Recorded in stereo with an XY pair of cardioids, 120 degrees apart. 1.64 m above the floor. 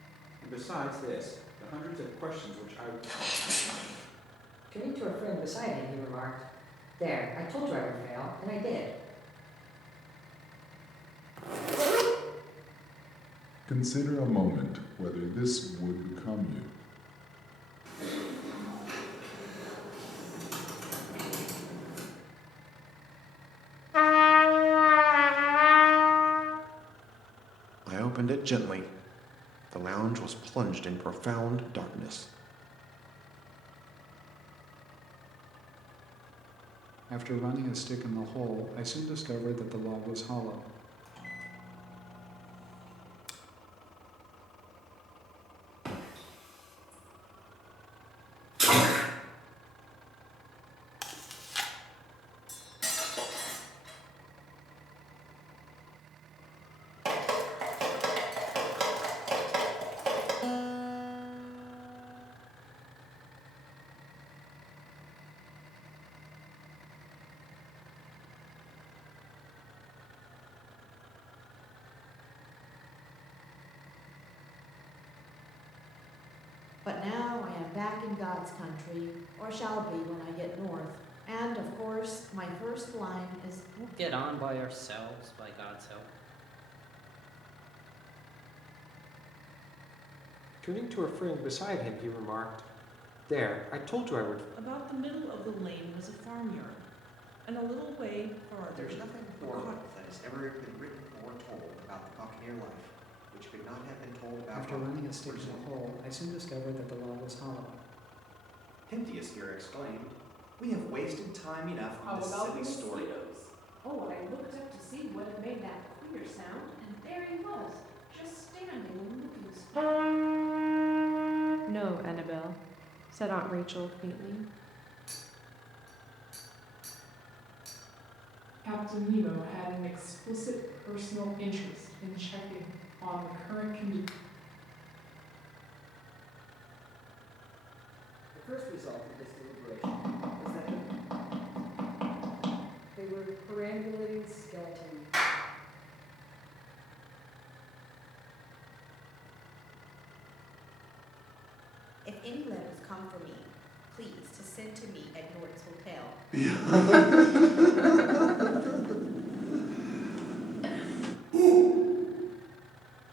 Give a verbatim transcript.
And besides this, the hundreds of questions which I would... Turning to a friend beside him, he remarked, "There, I told you I would fail, and I did." Consider a moment whether this would become you. I opened it gently. The lounge was plunged in profound darkness. After running a stick in the hole, I soon discovered that the log was hollow. But now I am back in God's country, or shall be when I get north. And, of course, my first line is... We'll get on by ourselves, by God's help. Turning to a friend beside him, he remarked, "There, I told you I would..." About the middle of the lane was a farmyard, and a little way farther... There's nothing horrible that has ever been written or told about the buccaneer life, which could not have been told about... After running a stick in a hole, I soon discovered that the log was hollow. Pentheus here exclaimed, "We have wasted time enough on this silly story." Oh, I looked up to see what had made that queer sound, and there he was, just standing and looking straight. "No, Annabelle," said Aunt Rachel faintly. Captain Nemo had an explicit personal interest in checking on the current condition. The first result of this deliberation was that they were perambulating skeletons. If any letters come for me, please to send to me at Norton's Hotel.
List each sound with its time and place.
0.4 s a man speaking: 20° right, 1.1 m
3.0 s a sneeze: straight ahead, 1.4 m
4.7 s a man speaking: 20° right, 1.4 m
11.4 s a zipper: 45° right, 0.9 m
13.7 s a man speaking: 20° left, 0.9 m
17.9 s typing on a keyboard: 40° right, 3 m
23.9 s a trumpet: 50° left, 0.6 m
27.9 s a man speaking: 45° right, 0.6 m
37.1 s a man speaking: 50° right, 0.8 m
41.0 s a microwave: straight ahead, 1.5 m
43.3 s a finger snap: 30° left, 0.6 m
45.9 s a splash: 50° right, 3 m
51.0 s chewing: 5° right, 0.8 m
52.5 s cutlery clinking: 5° right, 2.5 m
57.0 s dripping: 55° right, 1.3 m
60.4 s a guitar: 40° right, 0.7 m
76.8 s a woman speaking: 5° right, 1.1 m
83.8 s a man speaking: 60° right, 0.7 m
90.6 s a man speaking: 5° left, 0.6 m
94.6 s a woman speaking: 70° right, 1.1 m
98.8 s a man speaking: 35° right, 1.5 m
104.5 s a man speaking: 10° right, 1.2 m
108.9 s a man speaking: 35° right, 1.6 m
112.0 s a woman speaking: 60° right, 2.5 m
113.8 s a woman speaking: 65° right, 1.6 m
119.7 s a trumpet: 40° right, 0.9 m
121.7 s a woman speaking: 15° right, 0.5 m
125.1 s a clink: 15° right, 1.8 m
128.6 s a woman speaking: 50° right, 2.5 m
134.1 s a finger snap: 70° left, 0.6 m
138.3 s a man speaking: 5° right, 2.5 m
139.8 s tapping: 30° right, 2.0 m
143.0 s a woman speaking: 15° right, 1.4 m
145.1 s a clap: 40° right, 3 m
152.1 s a woman speaking: 5° right, 1.2 m
156.3 s laughter: 5° right, 0.5 m
161.3 s a shout: 65° right, 0.7 m